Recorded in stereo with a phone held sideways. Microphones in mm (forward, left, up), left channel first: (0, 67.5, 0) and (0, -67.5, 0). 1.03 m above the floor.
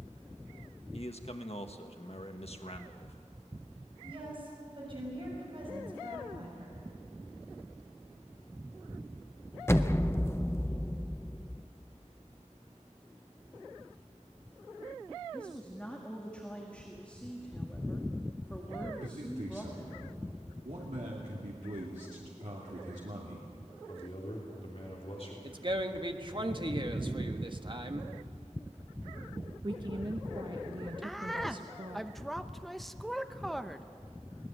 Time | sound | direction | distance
0.9 | a man speaking | 55° left (ahead or behind) | 1.5 m
4.0 | a woman speaking | 45° right (ahead or behind) | 6 m
9.7 | an explosion | 20° left (ahead or behind) | 0.6 m
15.3 | a woman speaking | 10° left (ahead or behind) | 2.0 m
19.0 | a man speaking | 70° right (ahead or behind) | 2.5 m
23.9 | a man speaking | 55° left (ahead or behind) | 3.5 m
25.4 | a man speaking | 40° right (ahead or behind) | 1.4 m
29.6 | a woman speaking | 40° right (ahead or behind) | 1.2 m
31.0 | a woman speaking | centre (ahead or behind) | 0.8 m